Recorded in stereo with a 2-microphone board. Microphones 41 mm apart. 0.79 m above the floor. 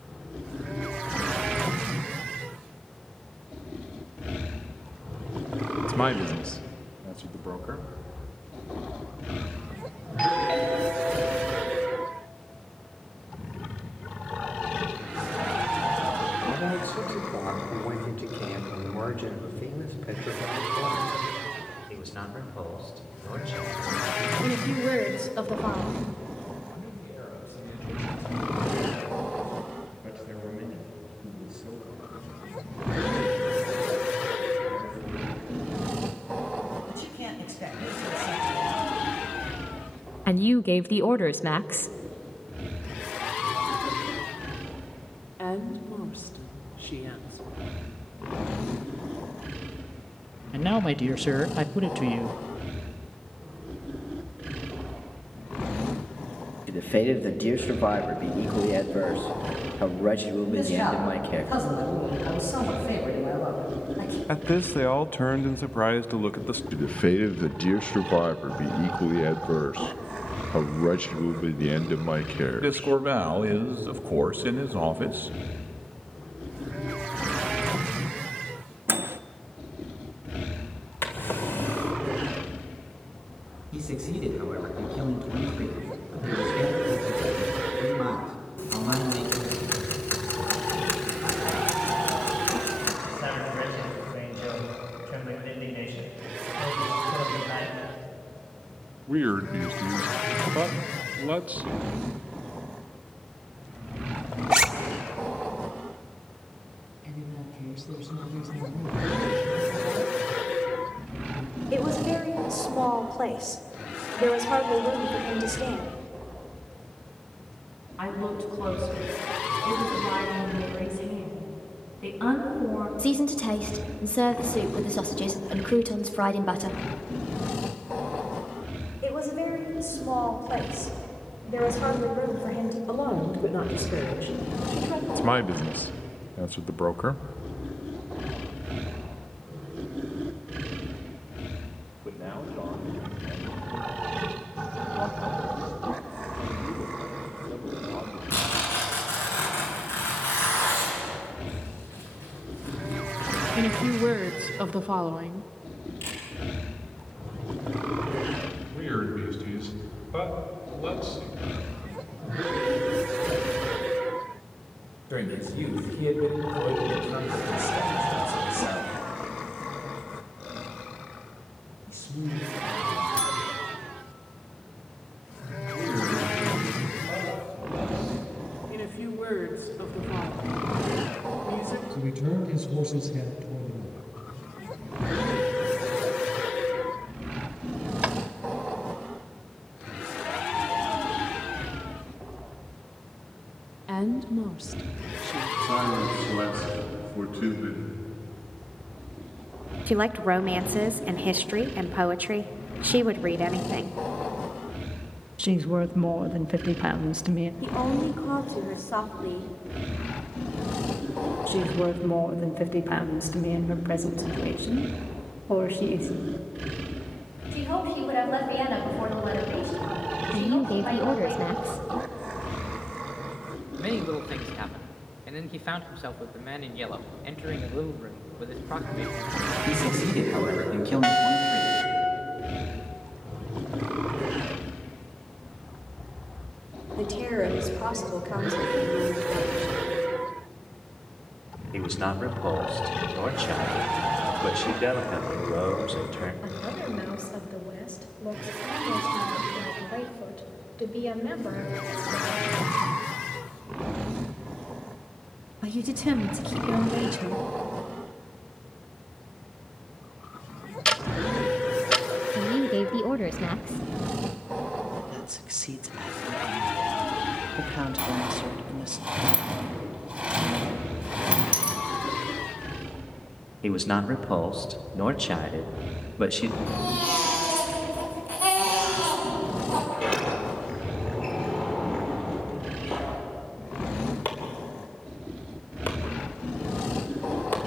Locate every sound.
5.8 s a man speaking: 25° left (ahead or behind), 0.6 m; by 7.9 s 15° left (ahead or behind), 1.7 m
10.2 s a doorbell: 30° left (ahead or behind), 9 m
16.5 s a man speaking: 45° left (ahead or behind), 3 m
21.9 s a man speaking: 20° left (ahead or behind), 3.5 m
24.4 s a woman speaking: 25° left (ahead or behind), 2 m
26.7 s a man speaking: 75° left (ahead or behind), 4.5 m
29.9 s a man speaking: 15° right (ahead or behind), 7 m
36.9 s a man speaking: 75° left (ahead or behind), 5 m
40.3 s a woman speaking: 55° left (ahead or behind), 0.5 m
45.4 s a woman speaking: 50° left (ahead or behind), 1.7 m
50.5 s a man speaking: 5° right (ahead or behind), 0.6 m
56.7 s a man speaking: 45° left (ahead or behind), 1.3 m
60.4 s a man speaking: 70° left (ahead or behind), 6.5 m
64.3 s a man speaking: 50° left (ahead or behind), 0.5 m
66.7 s a man speaking: 30° left (ahead or behind), 0.5 m
72.6 s a man speaking: 55° right (ahead or behind), 0.9 m
78.9 s a microwave: 60° right (ahead or behind), 0.6 m
81.0 s a drawer: 55° left (ahead or behind), 1.9 m
83.7 s a man speaking: 15° right (ahead or behind), 4 m
88.6 s ticking: 55° left (ahead or behind), 3.5 m
93.0 s a man speaking: 65° left (ahead or behind), 5 m
99.1 s a man speaking: 40° right (ahead or behind), 0.7 m
104.5 s a zipper: 15° right (ahead or behind), 1.5 m
107.0 s a woman speaking: 5° left (ahead or behind), 7 m
111.7 s a woman speaking: 5° left (ahead or behind), 2 m
118.0 s a woman speaking: 25° left (ahead or behind), 6.5 m
123.0 s a woman speaking: 25° left (ahead or behind), 1.5 m
129.0 s a woman speaking: 75° left (ahead or behind), 3.5 m
132.9 s a woman speaking: 55° left (ahead or behind), 3 m
135.1 s a man speaking: 45° left (ahead or behind), 0.6 m
142.1 s a man speaking: 30° left (ahead or behind), 2 m
148.3 s tearing paper: 75° left (ahead or behind), 6.5 m
153.6 s a woman speaking: 35° right (ahead or behind), 0.8 m
156.0 s a camera shutter: 80° left, 7 m
158.7 s a man speaking: 20° left (ahead or behind), 4.5 m
165.1 s a man speaking: 85° left, 3.5 m
171.9 s a man speaking: 80° left, 7 m
173.2 s a buzzer: 25° left (ahead or behind), 2 m
175.7 s a man speaking: 35° left (ahead or behind), 6.5 m
178.7 s a woman speaking: 60° left (ahead or behind), 2.0 m
181.9 s a man speaking: 15° right (ahead or behind), 5.5 m
188.0 s tapping: 35° right (ahead or behind), 1.0 m
193.9 s a woman speaking: 5° left (ahead or behind), 1.0 m
195.6 s a man speaking: 35° left (ahead or behind), 9.5 m
199.9 s a woman speaking: 45° right (ahead or behind), 0.8 m
205.4 s a woman speaking: 25° right (ahead or behind), 0.6 m
207.6 s a woman speaking: 65° left (ahead or behind), 1.8 m
211.5 s a woman speaking: 60° left (ahead or behind), 1.7 m
217.5 s a woman speaking: 70° left (ahead or behind), 6 m
220.3 s a woman speaking: 45° left (ahead or behind), 0.6 m
223.8 s a man speaking: 25° left (ahead or behind), 1.3 m
229.7 s a man speaking: 25° left (ahead or behind), 5 m
231.0 s an alarm: 20° left (ahead or behind), 1.5 m
237.0 s a woman speaking: 10° left (ahead or behind), 3.5 m
241.7 s a man speaking: 20° left (ahead or behind), 2.5 m
246.4 s a woman speaking: 30° left (ahead or behind), 3.5 m
252.6 s a bird: 55° left (ahead or behind), 7 m
255.6 s a woman speaking: 25° right (ahead or behind), 1.0 m
260.9 s ticking: 15° left (ahead or behind), 0.9 m
262.4 s a woman speaking: 25° left (ahead or behind), 0.6 m
265.1 s a woman speaking: 20° right (ahead or behind), 0.9 m
268.0 s a sliding door: 20° right (ahead or behind), 2.5 m
273.6 s a man speaking: 15° left (ahead or behind), 1.3 m
276.7 s a baby crying: 50° left (ahead or behind), 6 m
279.9 s a sliding door: 20° left (ahead or behind), 6.5 m
284.2 s chopping: 50° left (ahead or behind), 3.5 m